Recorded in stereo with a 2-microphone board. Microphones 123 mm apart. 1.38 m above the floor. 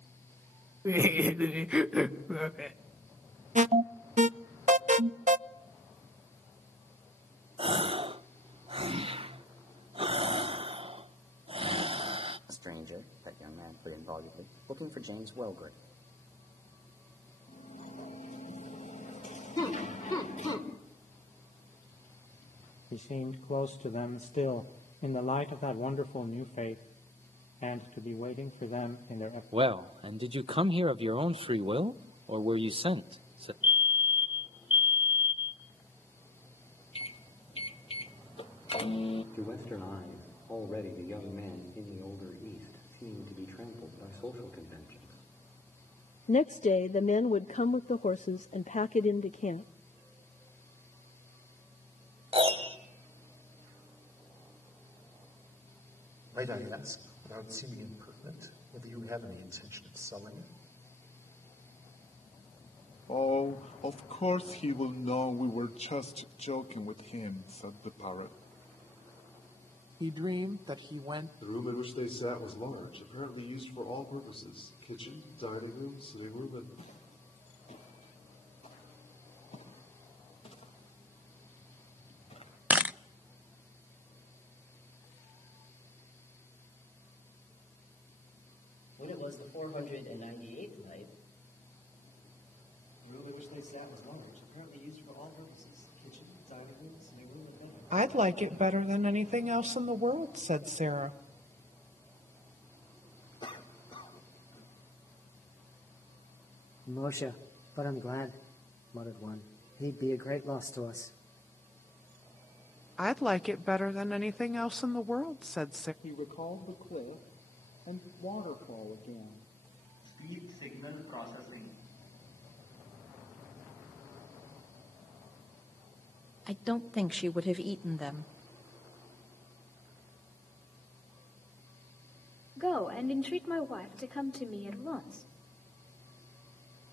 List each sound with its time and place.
0.8 s laughter: 25° right (ahead or behind), 0.6 m; by 2.8 s centre (ahead or behind), 1.5 m
3.5 s an alarm: 80° right, 0.7 m
7.6 s a gasp: 50° right (ahead or behind), 0.7 m
12.5 s a man speaking: 30° right (ahead or behind), 1.7 m
17.5 s a sliding door: 75° left (ahead or behind), 2 m
19.6 s laughter: 30° left (ahead or behind), 4 m
22.9 s a man speaking: 70° left (ahead or behind), 1.1 m
29.5 s a man speaking: 45° right (ahead or behind), 0.9 m
33.6 s a fire alarm: 40° left (ahead or behind), 1.6 m
37.0 s a microwave: 50° left (ahead or behind), 1.2 m
39.3 s a man speaking: 20° left (ahead or behind), 4.5 m
46.3 s a woman speaking: 75° left (ahead or behind), 0.6 m
52.3 s a piano: 50° right (ahead or behind), 1.7 m
56.3 s a man speaking: 25° right (ahead or behind), 4.5 m
63.1 s a man speaking: 60° left (ahead or behind), 1.6 m
70.0 s a woman speaking: 35° right (ahead or behind), 1.1 m
71.4 s a man speaking: 45° left (ahead or behind), 5 m
76.8 s footsteps: 70° left (ahead or behind), 9.5 m; by 82.5 s 55° left (ahead or behind), 11.5 m
82.7 s a camera shutter: 10° right (ahead or behind), 0.6 m
89.0 s a man speaking: 85° left, 6 m
93.0 s a man speaking: 70° left (ahead or behind), 8.5 m
97.9 s a woman speaking: 70° right (ahead or behind), 1.5 m
103.4 s a cough: 45° left (ahead or behind), 5 m
106.9 s a man speaking: 25° left (ahead or behind), 1.3 m
113.0 s a woman speaking: 5° left (ahead or behind), 0.7 m
116.0 s a woman speaking: 75° left (ahead or behind), 2 m
120.0 s a man speaking: 35° left (ahead or behind), 8.5 m
126.5 s a woman speaking: centre (ahead or behind), 1.1 m
132.6 s a woman speaking: 10° left (ahead or behind), 3.5 m